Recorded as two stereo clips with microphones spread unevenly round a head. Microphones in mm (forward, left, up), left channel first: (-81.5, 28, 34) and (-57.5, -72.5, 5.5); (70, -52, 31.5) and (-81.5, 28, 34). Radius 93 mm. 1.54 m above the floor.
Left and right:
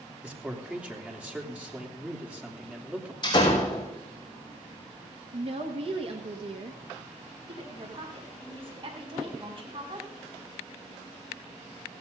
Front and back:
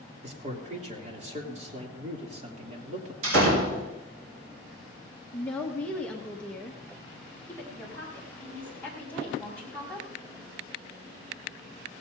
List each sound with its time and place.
0.2 s a man speaking: 155° right, 3 m
3.2 s a door slam: 150° left, 5 m
5.3 s a woman speaking: 110° right, 1.3 m
7.5 s a woman speaking: 110° right, 6 m